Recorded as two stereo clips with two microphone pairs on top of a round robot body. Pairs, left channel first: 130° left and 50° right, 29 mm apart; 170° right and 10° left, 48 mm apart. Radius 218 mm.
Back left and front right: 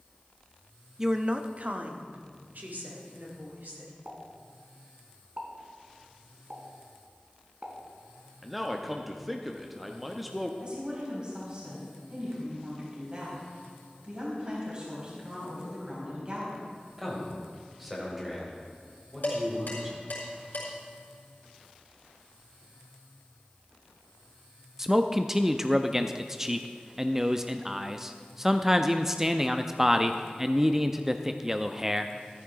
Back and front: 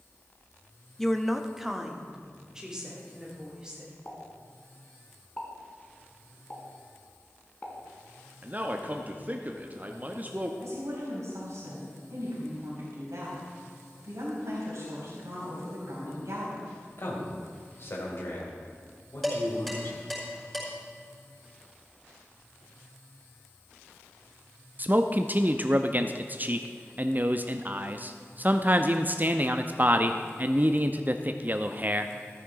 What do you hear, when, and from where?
1.0 s a woman speaking: 105° right, 1.1 m; by 3.9 s 60° right, 4.5 m
4.0 s a pop: 100° right, 1.7 m
8.4 s a man speaking: 30° left, 1.2 m
10.6 s a woman speaking: 10° left, 4.5 m
17.0 s a man speaking: 135° right, 3.5 m
19.2 s dishes clattering: 110° left, 5.5 m
24.8 s a man speaking: 10° left, 0.8 m